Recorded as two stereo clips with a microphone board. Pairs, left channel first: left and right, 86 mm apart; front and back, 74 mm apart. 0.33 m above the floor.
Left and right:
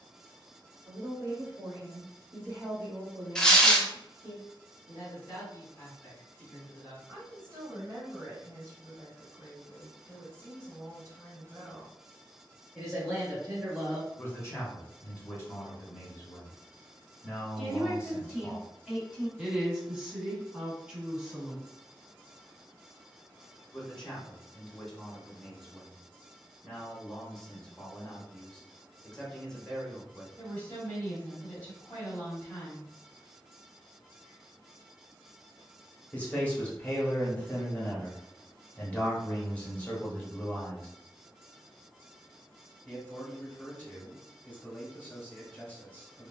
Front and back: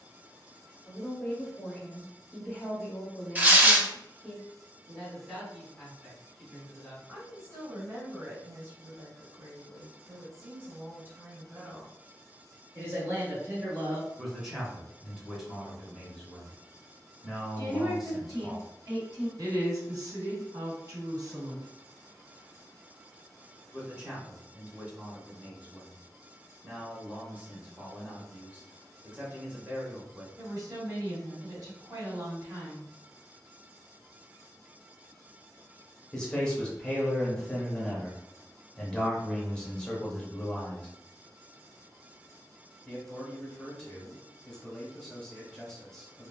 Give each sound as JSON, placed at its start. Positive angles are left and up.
{"t": 0.9, "sound": "a woman speaking", "azimuth_deg": -95, "distance_m": 1.1}
{"t": 3.4, "sound": "tearing paper", "azimuth_deg": 160, "distance_m": 0.5}
{"t": 4.9, "sound": "a man speaking", "azimuth_deg": 105, "distance_m": 1.3}
{"t": 7.1, "sound": "a woman speaking", "azimuth_deg": -140, "distance_m": 1.4}
{"t": 12.8, "sound": "a man speaking", "azimuth_deg": 180, "distance_m": 1.5}
{"t": 14.2, "sound": "a man speaking", "azimuth_deg": 95, "distance_m": 1.2}
{"t": 17.6, "sound": "a woman speaking", "azimuth_deg": -165, "distance_m": 1.8}
{"t": 19.4, "sound": "a woman speaking", "azimuth_deg": -170, "distance_m": 1.9}
{"t": 23.7, "sound": "a man speaking", "azimuth_deg": 160, "distance_m": 0.8}
{"t": 30.4, "sound": "a woman speaking", "azimuth_deg": 155, "distance_m": 1.6}
{"t": 36.1, "sound": "a man speaking", "azimuth_deg": 60, "distance_m": 0.9}
{"t": 42.9, "sound": "a man speaking", "azimuth_deg": 70, "distance_m": 0.9}